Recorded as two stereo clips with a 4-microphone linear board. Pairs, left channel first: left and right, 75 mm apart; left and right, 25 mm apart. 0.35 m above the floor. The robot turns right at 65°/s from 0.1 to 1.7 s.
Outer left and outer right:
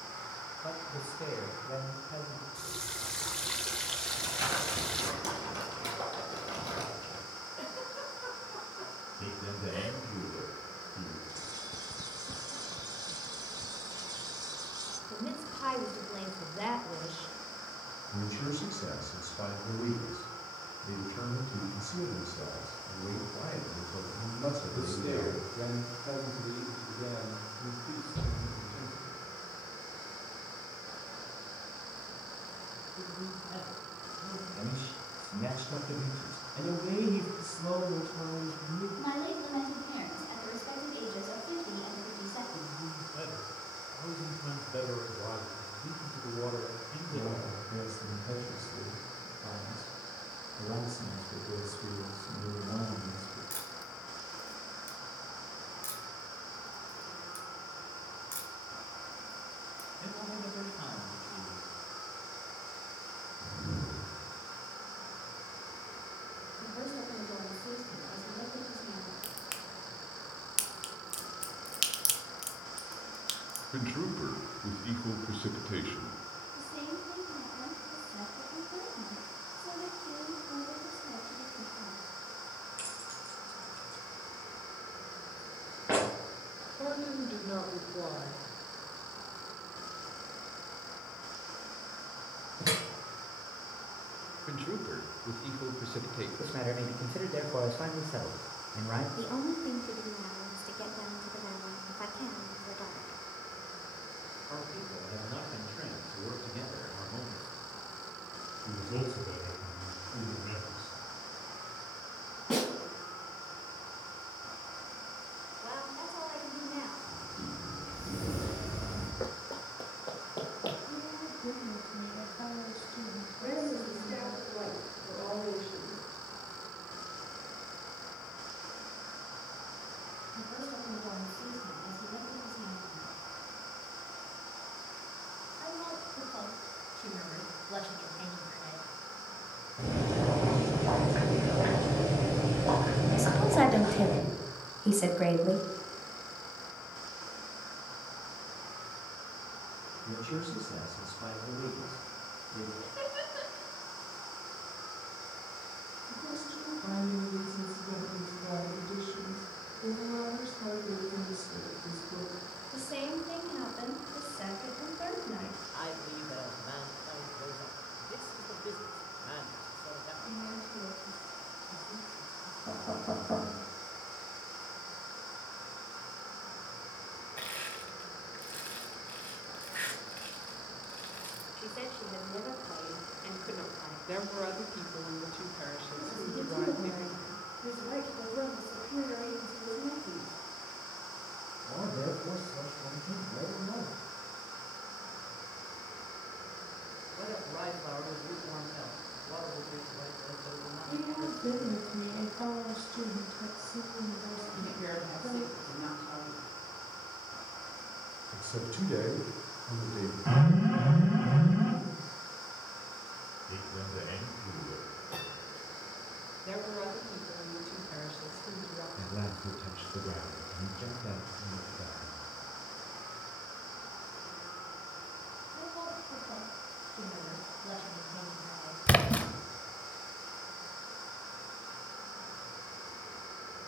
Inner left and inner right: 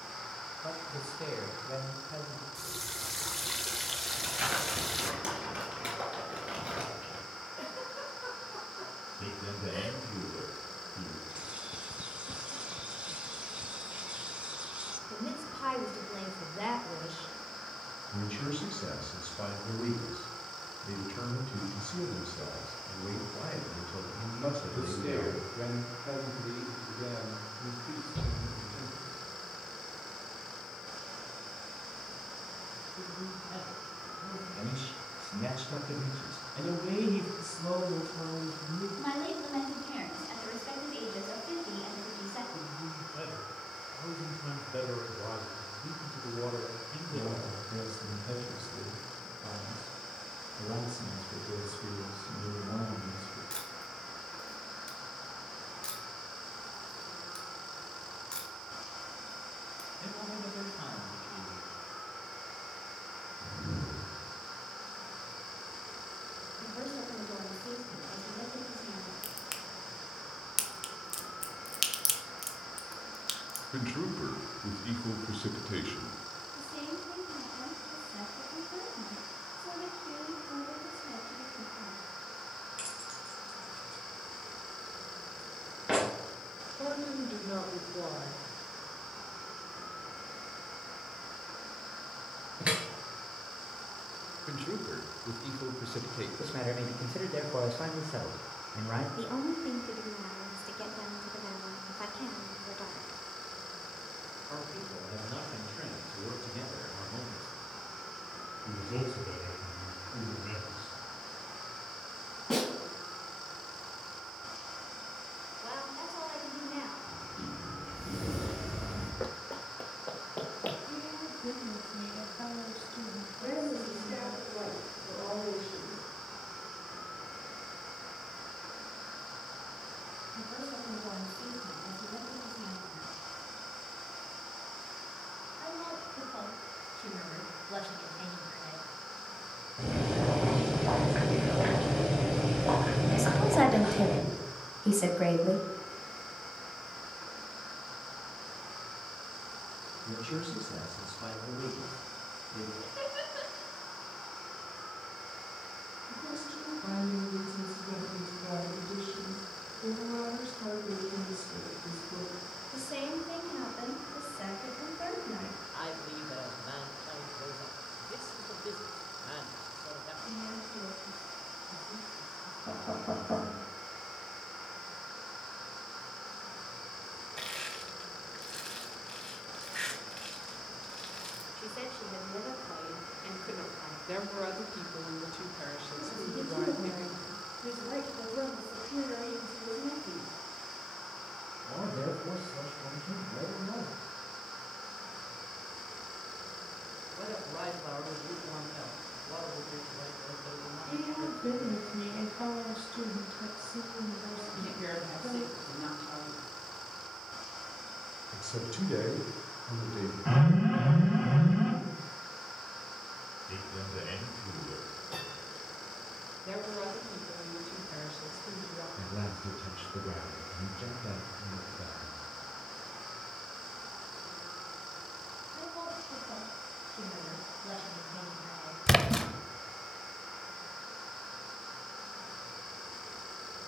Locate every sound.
0.6 s a man speaking: 15° left, 1.6 m; by 2.5 s 85° left, 1.6 m
2.5 s a running tap: 10° left (ahead or behind), 0.8 m
4.1 s crumpling: 65° right (ahead or behind), 3 m
7.6 s a giggle: centre (ahead or behind), 2 m
9.2 s a man speaking: 15° right (ahead or behind), 1.9 m
11.3 s a bird: 60° right (ahead or behind), 0.6 m
15.1 s a woman speaking: centre (ahead or behind), 1.0 m
18.1 s a man speaking: 50° left (ahead or behind), 1.9 m
24.4 s a man speaking: 65° right (ahead or behind), 4.5 m
28.1 s a shout: 55° right (ahead or behind), 4.5 m
33.0 s a man speaking: 45° right (ahead or behind), 2.0 m
34.5 s a man speaking: 30° right (ahead or behind), 3.5 m
37.4 s a woman speaking: centre (ahead or behind), 3.5 m
39.0 s a woman speaking: 65° left (ahead or behind), 2.5 m
42.5 s a man speaking: 25° left (ahead or behind), 1.2 m
47.1 s a man speaking: 50° right (ahead or behind), 2 m
53.5 s a camera shutter: 30° left (ahead or behind), 1.5 m
60.0 s a man speaking: 30° right (ahead or behind), 1.8 m
63.4 s a whoosh: 70° right (ahead or behind), 4.5 m
66.6 s a woman speaking: 35° left (ahead or behind), 1.7 m
69.2 s a crack: 5° right (ahead or behind), 1.1 m
73.7 s a man speaking: 20° right (ahead or behind), 1.0 m
76.5 s a woman speaking: 65° right (ahead or behind), 4 m
82.8 s keys jangling: 35° right (ahead or behind), 4 m
86.8 s a woman speaking: 10° right (ahead or behind), 0.9 m
92.6 s dripping: 55° right (ahead or behind), 1.8 m
94.5 s a man speaking: 15° right (ahead or behind), 0.9 m
96.4 s a man speaking: 25° right (ahead or behind), 0.9 m
99.2 s a woman speaking: 30° left (ahead or behind), 1.0 m
104.5 s a man speaking: 20° right (ahead or behind), 1.4 m
108.7 s a man speaking: 65° right (ahead or behind), 4 m
112.5 s a snare drum: 5° left (ahead or behind), 3.5 m
115.6 s a woman speaking: 30° right (ahead or behind), 1.3 m
117.1 s a sliding door: 30° right (ahead or behind), 3 m
119.2 s running footsteps: 35° left (ahead or behind), 0.5 m; by 120.8 s 85° left, 2.5 m
120.9 s a woman speaking: 65° left (ahead or behind), 2.0 m
123.4 s a woman speaking: 5° left (ahead or behind), 5 m
130.3 s a woman speaking: 55° right (ahead or behind), 3 m
135.6 s a woman speaking: 5° right (ahead or behind), 2.5 m
139.8 s boiling: 50° right (ahead or behind), 2.5 m
143.2 s a woman speaking: centre (ahead or behind), 1.5 m
150.1 s a man speaking: 55° right (ahead or behind), 4 m
152.8 s laughter: 15° right (ahead or behind), 1.9 m
156.1 s a woman speaking: 65° right (ahead or behind), 3.5 m
162.7 s a woman speaking: 5° right (ahead or behind), 1.9 m
165.7 s a man speaking: 25° left (ahead or behind), 1.0 m
170.2 s a woman speaking: 70° right (ahead or behind), 4 m
172.7 s knocking: centre (ahead or behind), 3.5 m
177.4 s crushing: 25° left (ahead or behind), 1.2 m
181.6 s a woman speaking: 15° left (ahead or behind), 1.4 m
184.1 s a woman speaking: 15° right (ahead or behind), 0.9 m
186.0 s a woman speaking: 35° right (ahead or behind), 4.5 m
191.6 s a man speaking: 55° right (ahead or behind), 3 m
197.2 s a man speaking: 30° right (ahead or behind), 1.6 m
200.9 s a woman speaking: 55° right (ahead or behind), 3 m
204.4 s a woman speaking: 60° right (ahead or behind), 2.5 m
208.3 s a man speaking: 25° right (ahead or behind), 1.4 m
210.2 s an alarm: 35° right (ahead or behind), 3 m
213.5 s a man speaking: 55° left (ahead or behind), 2.5 m
215.1 s a bell: 30° right (ahead or behind), 3.5 m
216.4 s a woman speaking: centre (ahead or behind), 1.3 m
219.0 s a man speaking: 15° left (ahead or behind), 1.4 m
225.5 s a woman speaking: 50° right (ahead or behind), 4.5 m
228.9 s a splash: 20° left (ahead or behind), 0.6 m